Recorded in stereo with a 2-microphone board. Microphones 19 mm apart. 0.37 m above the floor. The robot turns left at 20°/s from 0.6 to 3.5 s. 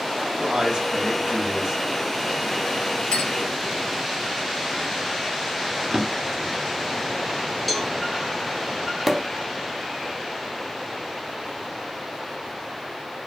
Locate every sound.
0.4 s a man speaking: 65° right (ahead or behind), 1.8 m; by 1.8 s 45° right (ahead or behind), 1.8 m
3.1 s a clink: 60° left (ahead or behind), 1.5 m
5.9 s a drawer: 15° right (ahead or behind), 0.8 m
7.7 s a cowbell: centre (ahead or behind), 0.8 m
9.1 s a pop: 5° right (ahead or behind), 0.6 m